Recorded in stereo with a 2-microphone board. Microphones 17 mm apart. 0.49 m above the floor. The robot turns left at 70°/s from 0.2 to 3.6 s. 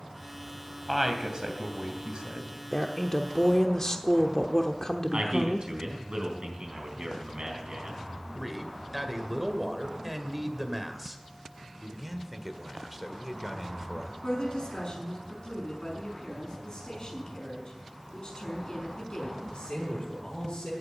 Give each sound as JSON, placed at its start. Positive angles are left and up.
{"t": 0.9, "sound": "a woman speaking", "azimuth_deg": -15, "distance_m": 3.0}
{"t": 2.7, "sound": "a woman speaking", "azimuth_deg": 140, "distance_m": 0.9}
{"t": 5.1, "sound": "a man speaking", "side_deg": -65, "distance_m": 3.5}
{"t": 8.3, "sound": "a man speaking", "side_deg": -15, "distance_m": 2.0}
{"t": 11.8, "sound": "a man speaking", "side_deg": -20, "distance_m": 1.8}
{"t": 14.2, "sound": "a woman speaking", "side_deg": 55, "distance_m": 6.0}
{"t": 19.5, "sound": "a man speaking", "side_deg": 80, "distance_m": 9.5}